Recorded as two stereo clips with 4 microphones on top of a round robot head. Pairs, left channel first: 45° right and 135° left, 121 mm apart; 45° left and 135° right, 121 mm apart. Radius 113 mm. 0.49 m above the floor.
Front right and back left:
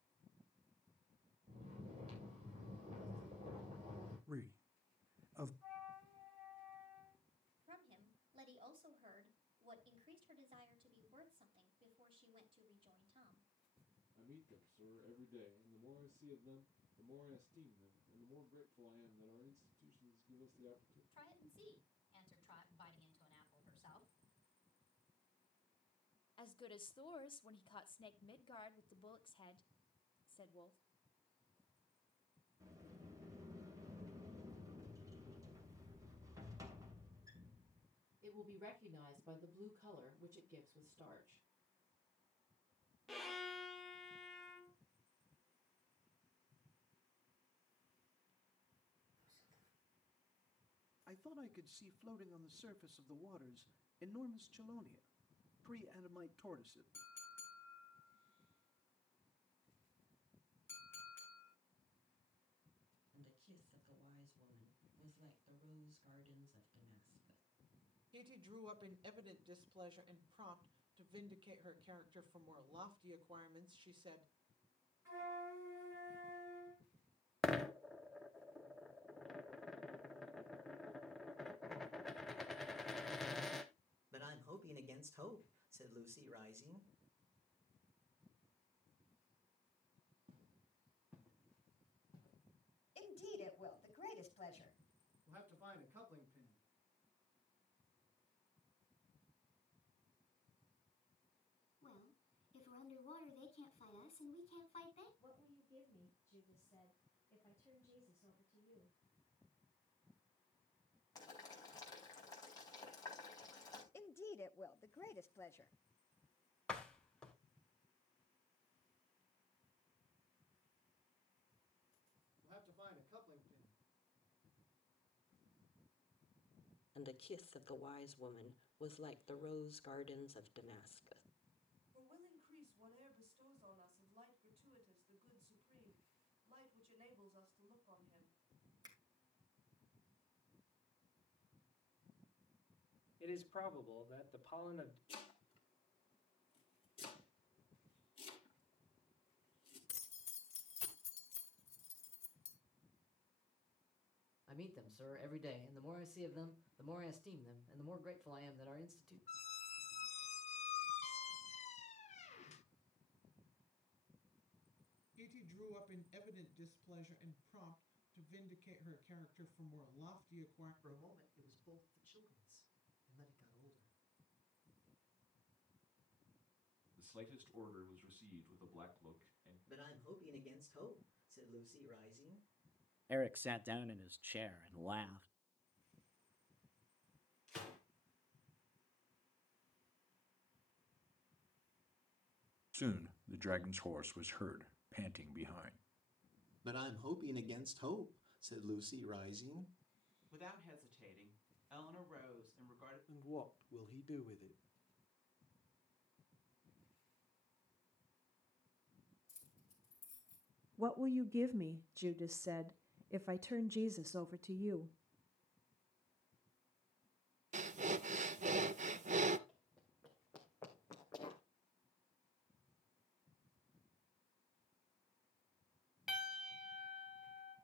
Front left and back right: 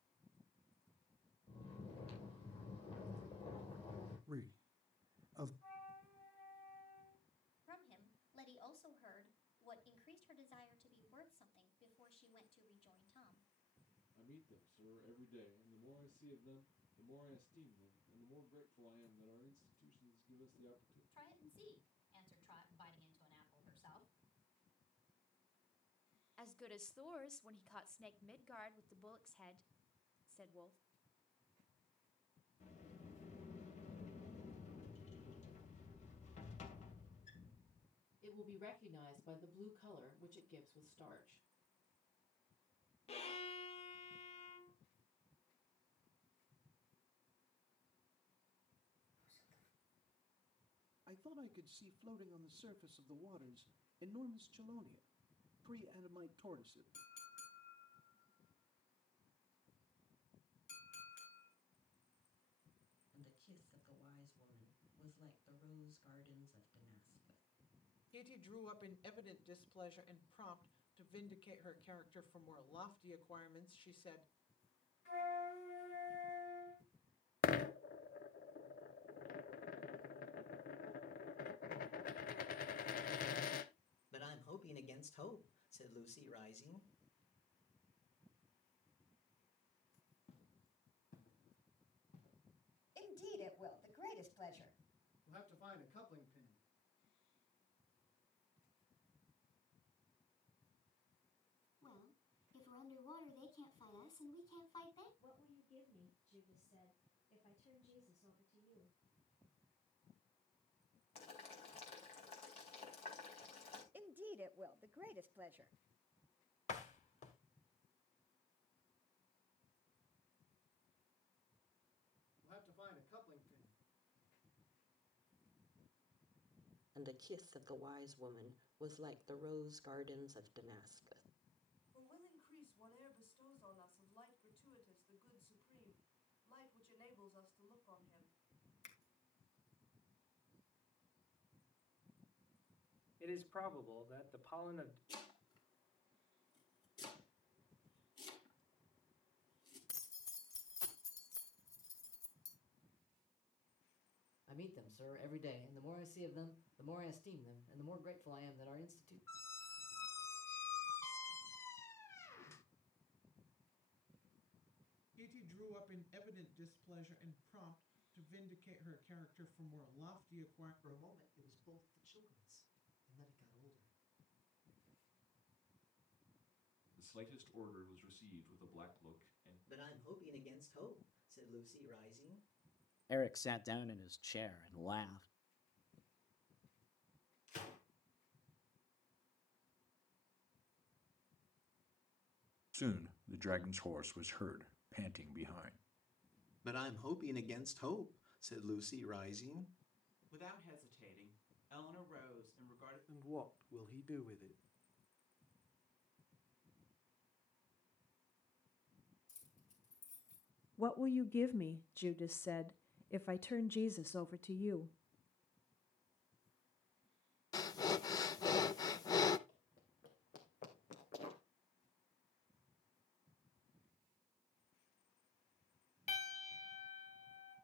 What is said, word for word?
Read. Of From him, Letty also heard what increased her desire to be worth something before she went to rejoin Tom. I meet them, sir, every day, and the more I see of them, the more I esteem them, and the more grateful I am that our institutions give us the opportunity. Try it and see, answered Trot, biting into an apple herself. As good as Thor's when he caught Snake Midgard with the bullock's head, said Wolf. It will be recognized by the blue color which it gives with starch. I thought I could see floating on the surface of the waters enormous chelonia, pre-Adamite tortoises. And the kiss of the wise woman was like the rose gardens of Damascus. Kitty drew up in evident displeasure, and prompt to vindicate her character for more lofty acquirements, she said, "But I'm hoping against hope," said Lucy, rising. "Indeed it will, the greatest pleasure." "We'll have to find a coupling pin." "Well, if we're underwater, they can't fight us, and we can't fight them." "What will you give me," Judas said, "if I turn Jesus over to you?" "Indeed it will, the greatest pleasure." "We'll have to find a coupling pin." And the kiss of the wise woman was like the rose gardens of Damascus. "For will increase whate'er bestows on us of light gratuitous, the good supreme, light which enables us to look on him." It is probable that the pollen of I meet them, sir, every day, and the more I see of them, the more I esteem them, and the more grateful I am that our institute... Kitty drew up in evident displeasure and prompt to vindicate her character for more lofty acquirements. For a moment, it was both the children's. And then it got older. The slightest order was received with a black look, and... "But I'm hoping against hope," said Lucy, rising. Eric sat down in his chair and laughed. Soon, the dragon's horse was heard, panting behind. "But I'm hoping against hope," said Lucy, rising. Without hesitating, Eleanor rose and regarded... "And what will he do with it?" "What will you give me," Judas said, "if I turn Jesus over to you?"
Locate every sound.
1.5 s snoring: 90° left, 6.5 m
4.3 s a man speaking: 170° right, 1.1 m
5.6 s a flute: 40° left, 8.5 m
7.7 s a woman speaking: 85° left, 3.5 m
14.1 s a man speaking: 60° left, 9.5 m
21.1 s a woman speaking: straight ahead, 5.5 m
26.4 s a woman speaking: 35° right, 1.4 m
32.6 s a sliding door: 70° left, 2 m
38.2 s a woman speaking: 60° left, 10 m
43.1 s a violin: 45° left, 1.5 m
49.2 s whispering: 75° left, 8.5 m
51.1 s a man speaking: 140° right, 1.1 m
56.9 s a clink: 25° left, 6.5 m
63.1 s a woman speaking: 90° left, 7.5 m
68.1 s a woman speaking: 90° left, 1.9 m
75.0 s a flute: 65° left, 9 m
77.4 s a dropped coin: 40° left, 0.5 m
84.1 s a man speaking: 65° left, 2.5 m
90.3 s footsteps: 85° left, 2.5 m; by 92.4 s 10° left, 3 m
93.0 s a woman speaking: 10° right, 4.5 m
95.3 s a man speaking: 60° left, 7.5 m
101.8 s a woman speaking: 5° right, 6.5 m
105.2 s a woman speaking: 20° left, 4 m
111.2 s boiling: 15° left, 5 m
113.9 s a woman speaking: 80° right, 0.7 m
116.7 s a door slam: 35° left, 2.5 m
122.4 s a man speaking: 80° left, 6.5 m
127.0 s a woman speaking: 80° right, 1.5 m
131.9 s a woman speaking: 95° left, 5 m
138.8 s a finger snap: 75° left, 2.5 m
143.2 s a man speaking: 25° right, 2 m
145.1 s chopping: 5° right, 3 m
149.9 s keys jangling: 15° right, 1.8 m
154.5 s a man speaking: 45° left, 2.5 m
159.3 s a squeak: 20° right, 0.8 m
165.2 s a woman speaking: 15° right, 4.5 m
170.8 s a man speaking: 25° left, 7.5 m
177.0 s a man speaking: 55° left, 4.5 m
179.7 s a man speaking: 50° left, 10 m
183.1 s a man speaking: 75° left, 0.7 m
187.5 s a gunshot: 40° left, 7 m
192.7 s a man speaking: 175° right, 1.0 m
196.6 s a man speaking: 130° left, 1.4 m
200.3 s a woman speaking: 50° left, 4.5 m
203.1 s a man speaking: 25° right, 1.3 m
209.3 s keys jangling: 20° left, 7 m
210.8 s a woman speaking: 95° left, 0.8 m
217.5 s breathing: 110° left, 0.6 m
219.5 s running footsteps: 45° left, 3 m; by 221.4 s straight ahead, 1.2 m
226.1 s a piano: 45° left, 3 m